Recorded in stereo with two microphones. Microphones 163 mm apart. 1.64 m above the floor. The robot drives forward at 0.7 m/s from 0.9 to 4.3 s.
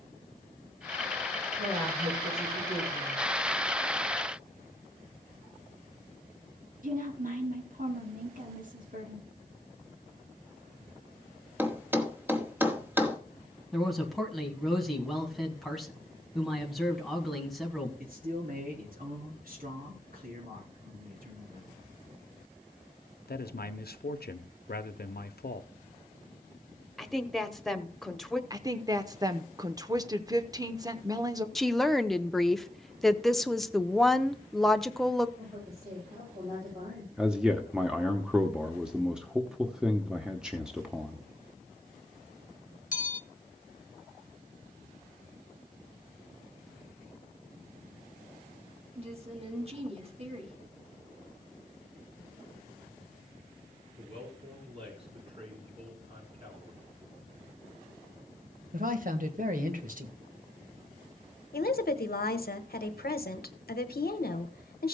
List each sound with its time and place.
1.6 s a woman speaking: 80° right, 5.5 m; by 3.2 s 70° right (ahead or behind), 6 m
6.8 s a woman speaking: 55° right (ahead or behind), 2.5 m
11.6 s a thud: 15° right (ahead or behind), 1.1 m
13.7 s a man speaking: centre (ahead or behind), 1.5 m
18.0 s a man speaking: 65° right (ahead or behind), 3.5 m
23.3 s a man speaking: 75° left (ahead or behind), 0.8 m
27.0 s a woman speaking: centre (ahead or behind), 0.9 m
28.5 s a woman speaking: 25° right (ahead or behind), 0.8 m
31.6 s a woman speaking: centre (ahead or behind), 0.6 m
35.4 s a woman speaking: 45° right (ahead or behind), 8 m
37.2 s a man speaking: 5° right (ahead or behind), 0.8 m
42.9 s a bell: 55° left (ahead or behind), 0.7 m
49.0 s a woman speaking: 40° right (ahead or behind), 2.5 m
54.0 s a man speaking: 40° right (ahead or behind), 4 m
58.7 s a man speaking: 60° right (ahead or behind), 1.5 m
61.5 s a woman speaking: 70° left (ahead or behind), 1.2 m